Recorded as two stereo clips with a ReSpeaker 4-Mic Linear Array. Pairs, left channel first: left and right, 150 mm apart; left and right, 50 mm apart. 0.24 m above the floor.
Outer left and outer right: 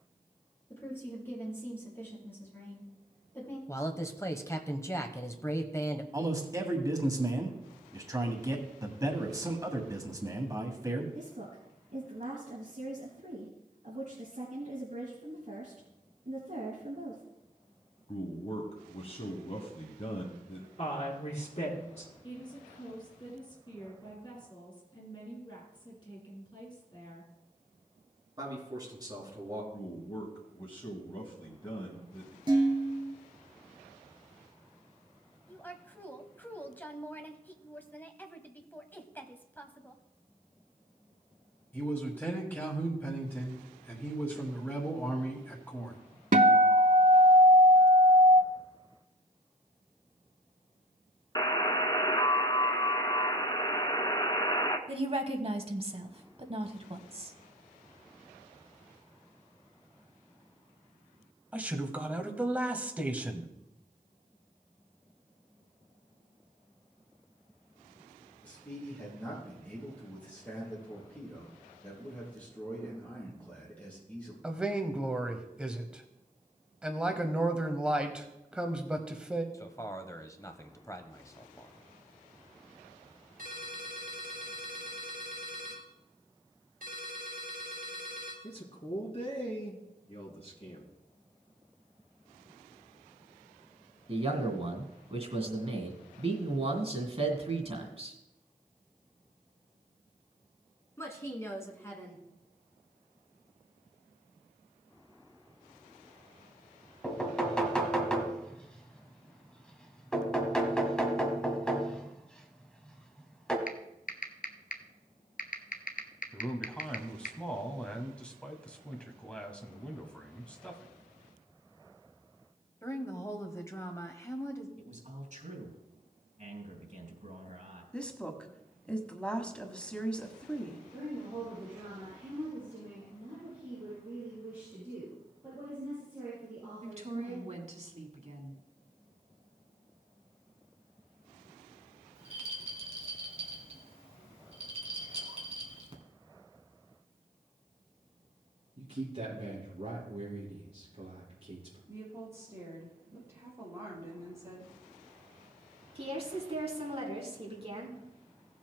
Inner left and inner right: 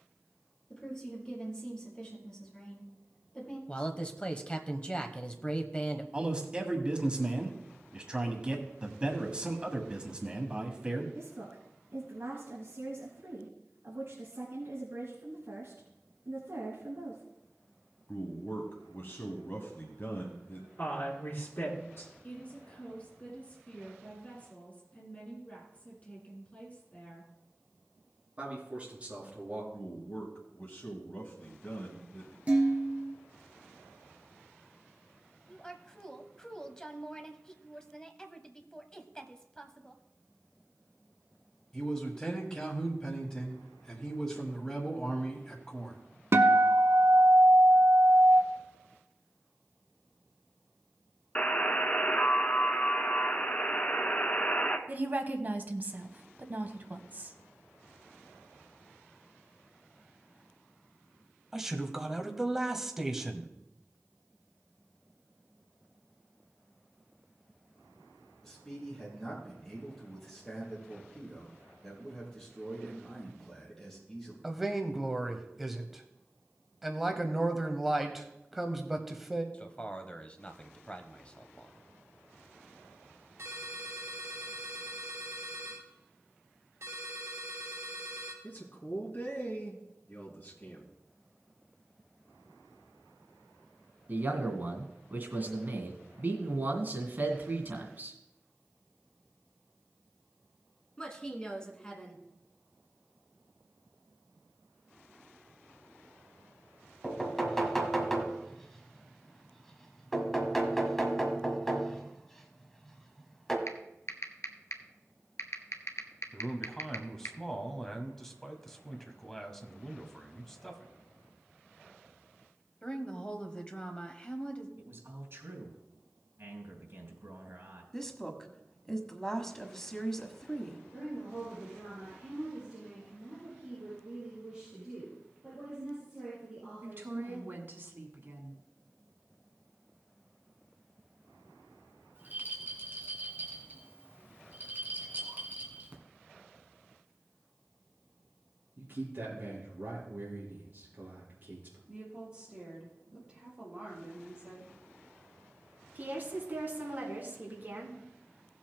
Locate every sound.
0.7 s a woman speaking: 15° left (ahead or behind), 5.5 m
3.7 s a man speaking: 20° left (ahead or behind), 0.9 m
6.1 s a man speaking: 25° right (ahead or behind), 1.4 m
11.1 s a woman speaking: 60° right (ahead or behind), 3.5 m
18.1 s a man speaking: 45° left (ahead or behind), 1.3 m
20.8 s a woman speaking: 45° left (ahead or behind), 3.5 m
22.2 s a woman speaking: 30° left (ahead or behind), 6.5 m
28.4 s a man speaking: 25° right (ahead or behind), 4 m
29.7 s a man speaking: 35° left (ahead or behind), 1.7 m
32.5 s dishes clattering: 30° right (ahead or behind), 3 m
35.5 s a woman speaking: 15° left (ahead or behind), 1.1 m
41.7 s a man speaking: 15° left (ahead or behind), 1.7 m
46.3 s a guitar: 60° right (ahead or behind), 0.8 m
51.4 s a buzzer: 30° left (ahead or behind), 0.8 m
54.9 s a woman speaking: 40° right (ahead or behind), 1.2 m
61.5 s a man speaking: 10° right (ahead or behind), 1.3 m
68.4 s a man speaking: 10° left (ahead or behind), 5.5 m
74.4 s a man speaking: 5° right (ahead or behind), 0.9 m
79.5 s a man speaking: 20° left (ahead or behind), 1.0 m
83.4 s a ringtone: 75° right (ahead or behind), 3.5 m
88.4 s a man speaking: 40° left (ahead or behind), 3 m
94.1 s a man speaking: 45° right (ahead or behind), 2.5 m
101.0 s a woman speaking: 20° left (ahead or behind), 2 m
107.0 s knocking: 5° left (ahead or behind), 1.5 m
113.7 s typing on a keyboard: 75° left (ahead or behind), 1.3 m
116.3 s a man speaking: 10° left (ahead or behind), 1.4 m
122.8 s a woman speaking: 20° left (ahead or behind), 1.3 m
124.8 s a man speaking: 55° right (ahead or behind), 3 m
127.9 s a woman speaking: 10° left (ahead or behind), 1.3 m
130.9 s a woman speaking: 15° right (ahead or behind), 6 m
136.8 s a woman speaking: 50° right (ahead or behind), 2 m
142.2 s a rattle: 40° right (ahead or behind), 2 m
148.8 s a man speaking: 40° right (ahead or behind), 4 m
151.9 s a woman speaking: 20° right (ahead or behind), 6 m
155.9 s a woman speaking: 45° right (ahead or behind), 3 m